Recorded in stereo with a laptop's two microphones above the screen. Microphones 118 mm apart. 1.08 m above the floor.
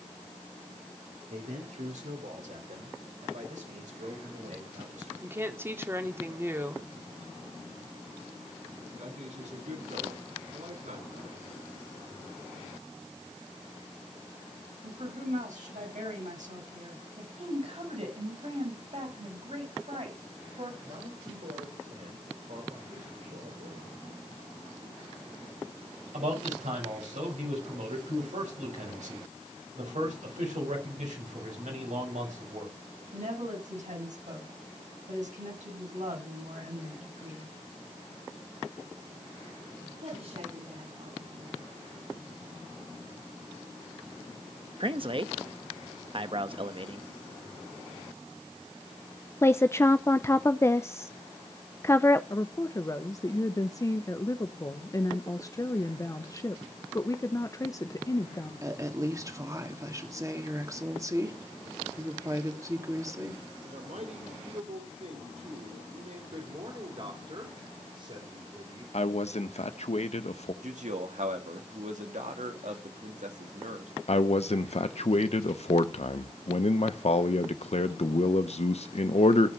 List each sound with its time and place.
1.3 s a man speaking: 75° right (ahead or behind), 2 m; by 5.1 s 85° right, 5 m
5.2 s a woman speaking: 20° right (ahead or behind), 2 m
9.0 s a man speaking: 85° right, 10 m
14.8 s a man speaking: 85° right, 8.5 m
17.4 s a woman speaking: 60° right (ahead or behind), 6.5 m
20.8 s a man speaking: 75° right (ahead or behind), 5 m
26.1 s a man speaking: 80° right, 6 m
33.1 s a woman speaking: 80° right, 7 m
40.0 s a woman speaking: 70° right (ahead or behind), 7.5 m
44.8 s a man speaking: 45° right (ahead or behind), 1.0 m
49.4 s a woman speaking: 20° left (ahead or behind), 0.5 m
52.3 s a woman speaking: 25° left (ahead or behind), 0.8 m
58.6 s a woman speaking: 25° right (ahead or behind), 2.5 m
63.6 s a man speaking: 70° right (ahead or behind), 4 m
66.3 s a man speaking: 55° right (ahead or behind), 5 m
68.9 s a man speaking: 60° left (ahead or behind), 0.9 m
70.6 s a man speaking: 80° right, 2 m
74.1 s a man speaking: 60° left (ahead or behind), 0.7 m